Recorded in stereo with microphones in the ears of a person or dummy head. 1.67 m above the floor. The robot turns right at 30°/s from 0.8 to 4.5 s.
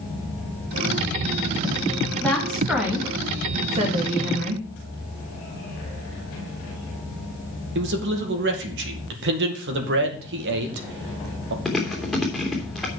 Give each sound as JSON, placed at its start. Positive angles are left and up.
{"t": 2.2, "sound": "a woman speaking", "azimuth_deg": 170, "distance_m": 2.5}
{"t": 7.8, "sound": "a man speaking", "side_deg": -75, "distance_m": 2.0}
{"t": 11.7, "sound": "chewing", "side_deg": 0, "distance_m": 2.5}